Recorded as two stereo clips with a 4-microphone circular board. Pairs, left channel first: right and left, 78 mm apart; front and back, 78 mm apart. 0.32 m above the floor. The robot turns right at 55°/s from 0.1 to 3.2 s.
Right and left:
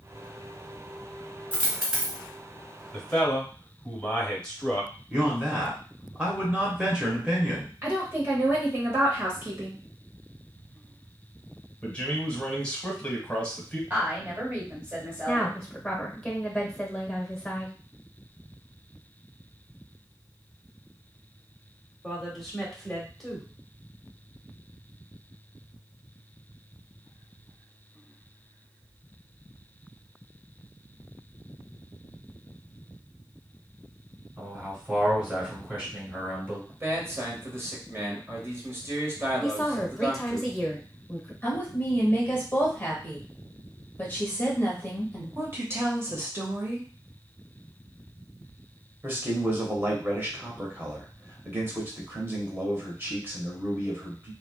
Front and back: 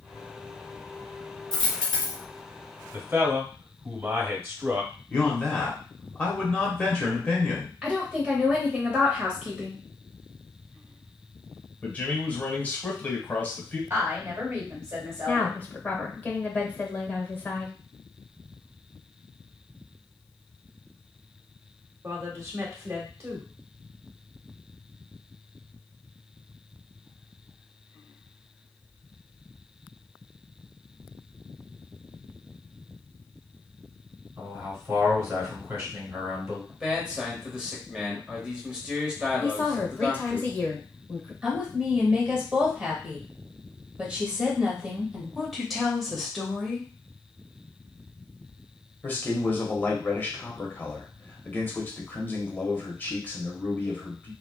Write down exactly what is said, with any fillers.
The fella whom I had struck. Beyond that, I would not venture an opinion. I don't think I know anything about housekeeping. But Jimmy was running swiftly across the field. I never read them, said Miss Elliot. Now, whispered Robert, getting the bedstead leg out of his side. Father de Smet fled too. Oh, how far was I from questioning her uncle? A bad sign for the sick man are these mysterious dialogues. He saw her three times a year. Come with me and make us both happy. But she said nothing, and won't you tell us a story? Her skin was of a light reddish copper color, against which the crimson glow of her cheeks and the ruby of her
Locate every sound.
1.5 s a dropped coin: 25° right, 1.5 m; by 2.2 s 15° left, 1.5 m
2.9 s a man speaking: 170° right, 1.6 m; by 4.9 s 155° right, 1.6 m
5.1 s a man speaking: 40° left, 1.0 m
7.8 s a woman speaking: 115° left, 1.0 m
11.8 s a man speaking: 35° right, 1.1 m
13.9 s a woman speaking: 145° left, 1.7 m
15.3 s a woman speaking: 15° right, 1.0 m
22.0 s a woman speaking: 175° right, 1.2 m
34.4 s a man speaking: 155° left, 2 m
36.7 s a man speaking: 110° left, 1.1 m
39.4 s a woman speaking: 20° right, 0.9 m
41.4 s a woman speaking: 120° right, 1.0 m
45.4 s a woman speaking: 90° left, 0.9 m
49.0 s a man speaking: 50° left, 1.0 m